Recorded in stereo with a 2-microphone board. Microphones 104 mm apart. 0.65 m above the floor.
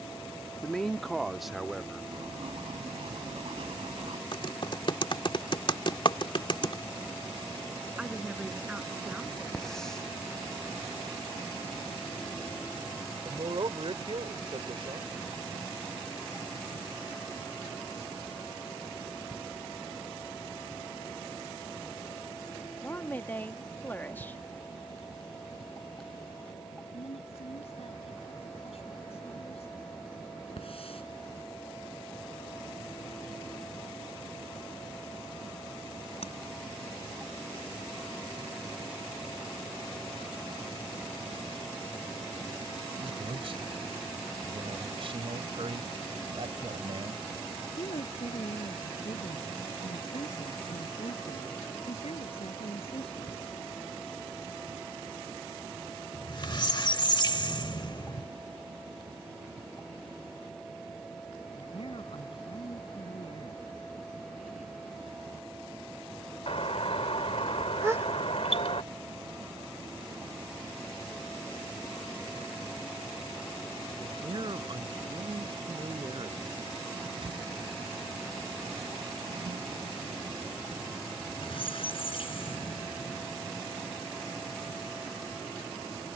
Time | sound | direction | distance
0.6 | a man speaking | 5° left (ahead or behind) | ?
2.1 | writing | 70° right (ahead or behind) | ?
4.3 | typing on a keyboard | 50° left (ahead or behind) | ?
8.0 | a woman speaking | 10° right (ahead or behind) | ?
9.5 | a hiss | 5° left (ahead or behind) | ?
13.2 | a man speaking | 60° right (ahead or behind) | ?
22.8 | a woman speaking | 20° left (ahead or behind) | ?
26.9 | a woman speaking | 80° left | ?
30.6 | a hiss | 65° left (ahead or behind) | ?
36.2 | tapping | 75° left (ahead or behind) | ?
43.0 | a man speaking | 60° right (ahead or behind) | ?
47.8 | a woman speaking | 65° left (ahead or behind) | ?
56.1 | a squeak | 45° left (ahead or behind) | ?
61.5 | a man speaking | 55° left (ahead or behind) | ?
66.5 | a doorbell | 70° left (ahead or behind) | ?
67.8 | a gasp | 25° right (ahead or behind) | ?
74.0 | a man speaking | 50° right (ahead or behind) | ?
77.1 | a squeak | 55° right (ahead or behind) | ?
81.2 | a squeak | 60° left (ahead or behind) | ?